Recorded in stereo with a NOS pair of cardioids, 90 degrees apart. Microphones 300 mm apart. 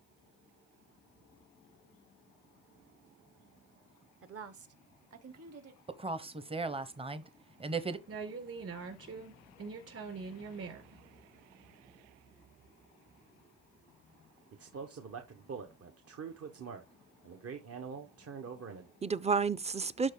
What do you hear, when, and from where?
4.2 s a woman speaking: 45° right, 1.2 m; by 5.8 s 55° right, 3.5 m
5.9 s a woman speaking: 20° right, 0.9 m
8.1 s a woman speaking: 50° right, 5 m
14.5 s a man speaking: 50° right, 1.3 m
19.0 s a woman speaking: 20° right, 0.7 m